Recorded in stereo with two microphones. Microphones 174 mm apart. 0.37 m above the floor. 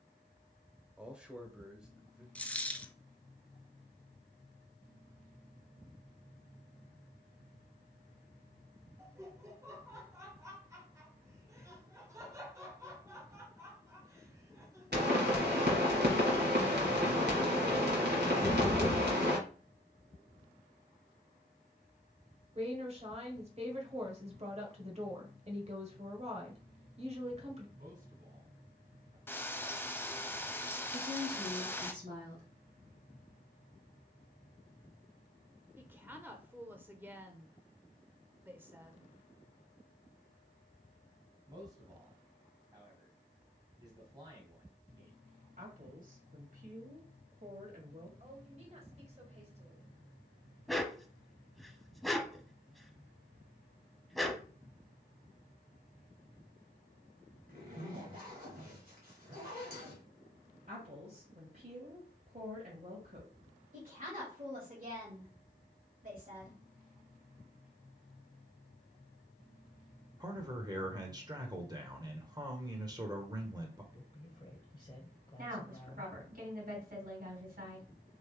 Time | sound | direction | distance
1.0 | a man speaking | 5° right (ahead or behind) | 1.0 m
2.4 | a dropped coin | 5° left (ahead or behind) | 0.6 m
9.0 | laughter | 15° right (ahead or behind) | 1.1 m
14.9 | a pop | 70° right (ahead or behind) | 1.7 m
18.4 | knocking | 10° left (ahead or behind) | 1.2 m
22.6 | a woman speaking | 40° right (ahead or behind) | 1.4 m
27.8 | a man speaking | 50° right (ahead or behind) | 3 m
29.3 | frying | 10° left (ahead or behind) | 0.6 m
30.9 | a woman speaking | 60° right (ahead or behind) | 2.0 m
35.8 | a woman speaking | 10° right (ahead or behind) | 0.8 m
41.5 | a man speaking | 25° right (ahead or behind) | 2 m
45.6 | a woman speaking | 55° right (ahead or behind) | 1.9 m
48.2 | a woman speaking | 40° right (ahead or behind) | 1.9 m
50.7 | a dog barking | centre (ahead or behind) | 0.6 m
57.5 | a zipper | 55° right (ahead or behind) | 2 m
60.7 | a woman speaking | 45° right (ahead or behind) | 2 m
63.7 | a woman speaking | 50° right (ahead or behind) | 2 m
70.2 | a man speaking | 20° right (ahead or behind) | 1.1 m
73.9 | a man speaking | 30° left (ahead or behind) | 1.9 m
75.4 | a woman speaking | 60° right (ahead or behind) | 2.5 m